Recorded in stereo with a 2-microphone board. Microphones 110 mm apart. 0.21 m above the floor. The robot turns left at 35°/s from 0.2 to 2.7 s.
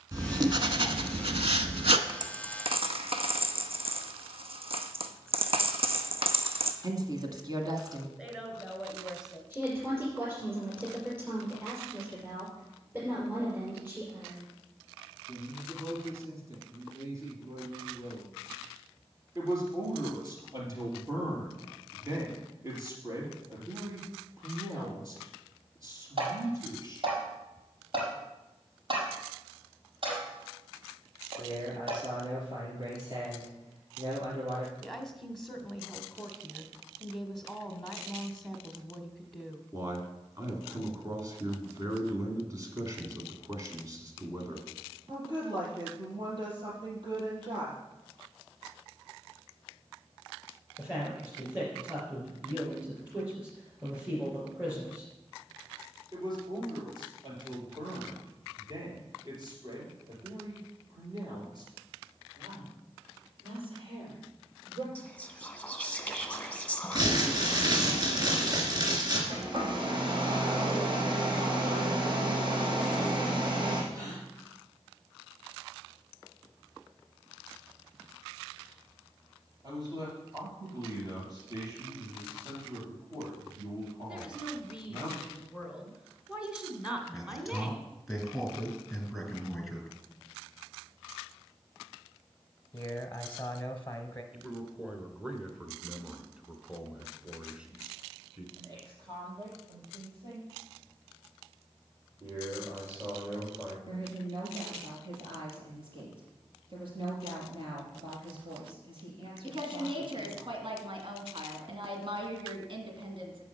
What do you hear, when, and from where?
0.1 s writing: 40° right, 0.7 m; by 2.0 s 105° right, 0.7 m
2.1 s a dropped coin: 40° right (ahead or behind), 0.9 m; by 6.7 s 60° right (ahead or behind), 0.9 m
6.8 s a woman speaking: 40° right (ahead or behind), 1.8 m
8.2 s a woman speaking: 10° right (ahead or behind), 3 m
9.5 s a woman speaking: 25° right (ahead or behind), 5.5 m
15.3 s a man speaking: 30° right (ahead or behind), 2 m
19.4 s a man speaking: 35° right (ahead or behind), 4 m
26.2 s tapping: 55° right (ahead or behind), 6 m
31.4 s a man speaking: 40° right (ahead or behind), 5 m
34.8 s a woman speaking: centre (ahead or behind), 1.1 m
39.7 s a man speaking: 30° right (ahead or behind), 2.5 m
45.1 s a woman speaking: 45° right (ahead or behind), 5.5 m
50.8 s a man speaking: 15° right (ahead or behind), 4 m
56.1 s a man speaking: 40° right (ahead or behind), 4.5 m
62.4 s a woman speaking: 55° right (ahead or behind), 6 m
65.0 s whispering: 15° left (ahead or behind), 1.5 m
66.9 s crumpling: 40° right (ahead or behind), 3 m
69.3 s a hair dryer: 45° right (ahead or behind), 3 m
73.9 s a gasp: 35° right (ahead or behind), 4.5 m
79.6 s a man speaking: 35° right (ahead or behind), 6.5 m
84.1 s a woman speaking: 10° right (ahead or behind), 1.9 m
87.1 s a man speaking: centre (ahead or behind), 2.5 m
92.7 s a man speaking: 20° left (ahead or behind), 1.0 m
94.3 s a man speaking: 10° right (ahead or behind), 1.8 m
98.6 s a woman speaking: 40° right (ahead or behind), 6.5 m
102.2 s a man speaking: 20° right (ahead or behind), 5 m
103.9 s a woman speaking: 55° right (ahead or behind), 5 m
109.4 s a woman speaking: 50° right (ahead or behind), 2.5 m